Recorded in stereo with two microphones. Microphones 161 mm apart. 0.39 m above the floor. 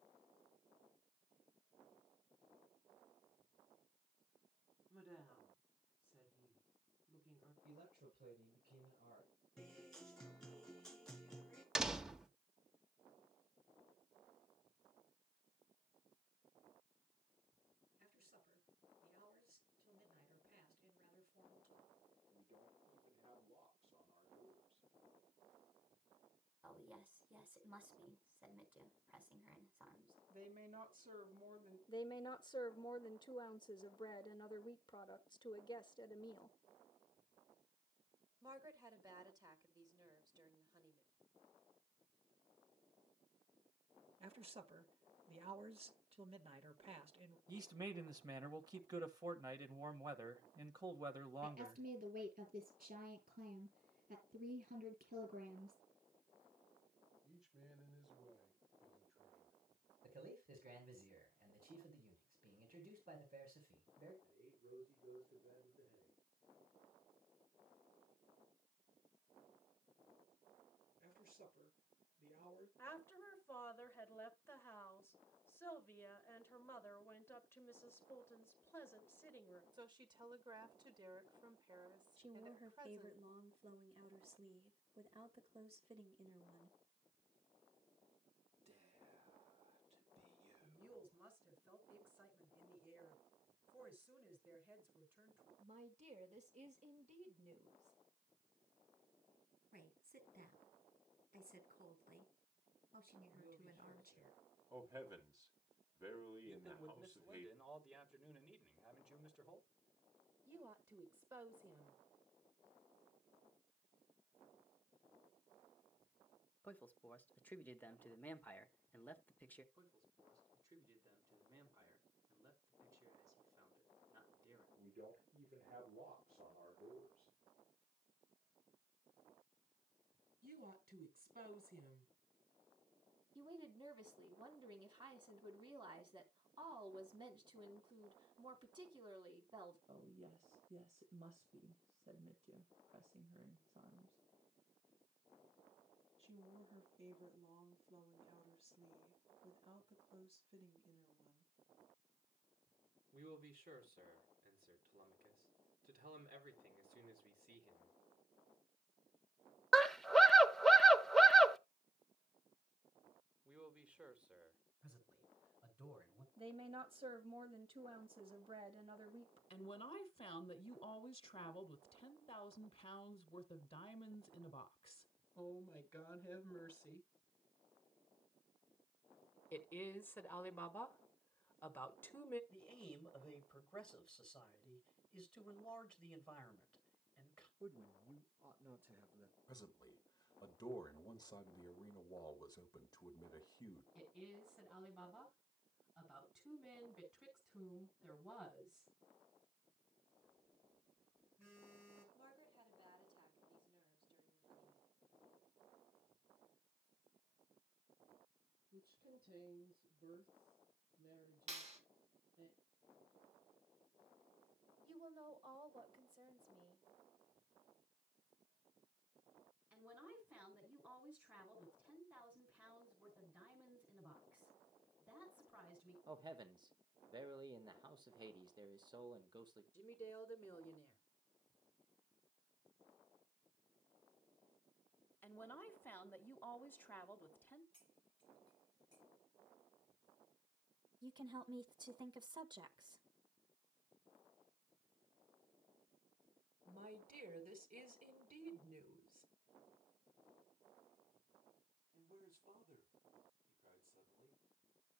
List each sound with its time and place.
4.9 s a woman speaking: 10° right (ahead or behind), 2.5 m
7.6 s a man speaking: 80° right, 8.5 m
9.6 s a guitar: 5° left (ahead or behind), 3.5 m
11.8 s a door slam: 5° right (ahead or behind), 0.7 m
18.0 s a man speaking: 75° right (ahead or behind), 5 m
22.3 s a man speaking: 40° right (ahead or behind), 7 m
26.6 s a woman speaking: 10° right (ahead or behind), 3.5 m
30.3 s a woman speaking: 60° right (ahead or behind), 2.5 m
31.9 s a woman speaking: 30° left (ahead or behind), 0.9 m
38.4 s a woman speaking: 25° right (ahead or behind), 1.6 m
44.2 s a man speaking: 40° right (ahead or behind), 1.2 m
47.5 s a man speaking: 25° right (ahead or behind), 1.3 m
51.4 s a woman speaking: 70° right (ahead or behind), 3.5 m
57.2 s a man speaking: 5° right (ahead or behind), 2.5 m
60.0 s a man speaking: 65° right (ahead or behind), 3 m
64.2 s a man speaking: 75° right (ahead or behind), 5 m
71.0 s a man speaking: 75° right (ahead or behind), 9.5 m
72.8 s a woman speaking: 15° left (ahead or behind), 1.6 m
79.7 s a woman speaking: 25° right (ahead or behind), 1.5 m
82.2 s a woman speaking: 40° right (ahead or behind), 1.9 m
88.7 s whispering: 40° right (ahead or behind), 3 m
90.6 s a woman speaking: 10° right (ahead or behind), 4.5 m
95.6 s a woman speaking: 45° right (ahead or behind), 1.6 m
99.7 s a woman speaking: 70° right (ahead or behind), 4 m
103.3 s a man speaking: 80° right, 7.5 m
104.7 s a man speaking: 20° right (ahead or behind), 2.5 m
106.5 s a man speaking: 5° right (ahead or behind), 1.8 m
110.5 s a woman speaking: 20° right (ahead or behind), 1.2 m
116.6 s a man speaking: 10° left (ahead or behind), 0.9 m
119.7 s a man speaking: 20° right (ahead or behind), 3.5 m
124.8 s a man speaking: 70° right (ahead or behind), 6.5 m
130.4 s a woman speaking: 70° right (ahead or behind), 4 m
133.3 s a woman speaking: 30° right (ahead or behind), 3 m
139.9 s a woman speaking: 45° right (ahead or behind), 1.3 m
146.2 s a woman speaking: 35° right (ahead or behind), 5.5 m
153.1 s a man speaking: 70° right (ahead or behind), 2.5 m
159.7 s a scream: centre (ahead or behind), 0.8 m
163.4 s a man speaking: 5° right (ahead or behind), 1.0 m
164.8 s a man speaking: 10° right (ahead or behind), 5 m
166.4 s a woman speaking: 35° right (ahead or behind), 2 m
169.5 s a woman speaking: 40° left (ahead or behind), 1.3 m
175.3 s a woman speaking: 10° left (ahead or behind), 3 m
179.5 s a woman speaking: 10° left (ahead or behind), 1.2 m
182.5 s a man speaking: 5° left (ahead or behind), 2.5 m
187.6 s a man speaking: 15° right (ahead or behind), 0.9 m
189.5 s a man speaking: 25° left (ahead or behind), 1.2 m
193.9 s a woman speaking: 5° right (ahead or behind), 4 m
200.2 s a phone buzzing: 15° right (ahead or behind), 6 m
202.2 s a woman speaking: 30° right (ahead or behind), 6.5 m
208.7 s a woman speaking: 80° right, 8.5 m
211.5 s a clap: 45° right (ahead or behind), 2 m
214.8 s a woman speaking: 35° right (ahead or behind), 1.6 m
219.7 s a woman speaking: 10° right (ahead or behind), 5 m
226.1 s a man speaking: 25° right (ahead or behind), 1.0 m
229.7 s a woman speaking: 15° left (ahead or behind), 1.6 m
235.2 s a woman speaking: 10° left (ahead or behind), 1.2 m
237.7 s cutlery clinking: 30° right (ahead or behind), 3 m
241.0 s a woman speaking: 30° right (ahead or behind), 1.0 m
246.7 s a woman speaking: 60° right (ahead or behind), 2.5 m
251.9 s a man speaking: 70° right (ahead or behind), 9 m